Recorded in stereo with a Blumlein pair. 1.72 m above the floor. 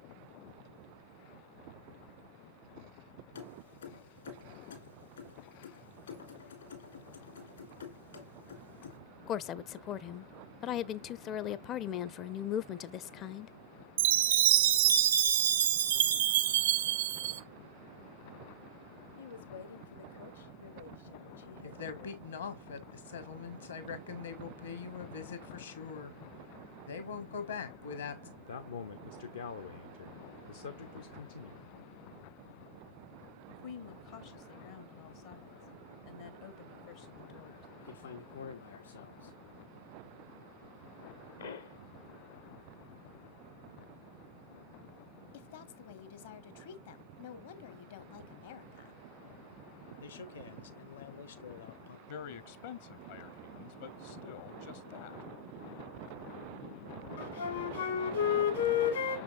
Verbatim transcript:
Of course I would support him, but I had been too thoroughly a party man for a new movement of this kind. If they're beaten off at the settlements, I reckon they will pay you a visit for sure. They won't go back without... At that moment, Mister Galloway entered. The subject was continued. The Queen looked cautiously round on all sides, and then opened the first of the doors. We find quarter by ourselves. If that's the way you desire to treat them, no wonder you don't like America. They shook hands and loudly strolled out. Very expensive hired hands, but still just that.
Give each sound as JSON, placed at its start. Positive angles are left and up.
{"t": 3.4, "sound": "keys jangling", "azimuth_deg": 70, "distance_m": 2.5}
{"t": 9.3, "sound": "a woman speaking", "azimuth_deg": 35, "distance_m": 0.5}
{"t": 14.0, "sound": "a chime", "azimuth_deg": -60, "distance_m": 0.6}
{"t": 19.2, "sound": "a woman speaking", "azimuth_deg": 65, "distance_m": 1.1}
{"t": 21.6, "sound": "a woman speaking", "azimuth_deg": 70, "distance_m": 1.6}
{"t": 28.4, "sound": "a man speaking", "azimuth_deg": 65, "distance_m": 0.6}
{"t": 33.5, "sound": "a woman speaking", "azimuth_deg": 60, "distance_m": 0.9}
{"t": 37.8, "sound": "a man speaking", "azimuth_deg": 65, "distance_m": 2.0}
{"t": 41.4, "sound": "a pop", "azimuth_deg": 70, "distance_m": 0.9}
{"t": 45.3, "sound": "a woman speaking", "azimuth_deg": 55, "distance_m": 1.0}
{"t": 50.0, "sound": "a man speaking", "azimuth_deg": 65, "distance_m": 1.0}
{"t": 52.1, "sound": "a man speaking", "azimuth_deg": 55, "distance_m": 0.9}
{"t": 57.2, "sound": "a flute", "azimuth_deg": 65, "distance_m": 1.7}